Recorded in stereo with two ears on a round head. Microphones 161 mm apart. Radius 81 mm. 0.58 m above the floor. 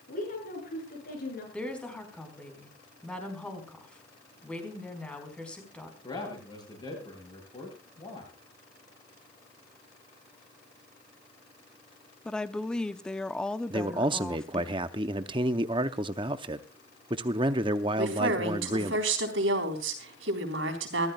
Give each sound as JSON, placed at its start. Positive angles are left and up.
{"t": 0.1, "sound": "a woman speaking", "side_deg": 45, "distance_m": 9.0}
{"t": 1.5, "sound": "a woman speaking", "side_deg": 5, "distance_m": 4.5}
{"t": 6.0, "sound": "a man speaking", "side_deg": 25, "distance_m": 9.0}
{"t": 12.2, "sound": "a woman speaking", "side_deg": 5, "distance_m": 0.6}
{"t": 13.7, "sound": "a man speaking", "side_deg": -25, "distance_m": 0.6}
{"t": 18.0, "sound": "a woman speaking", "side_deg": -75, "distance_m": 4.0}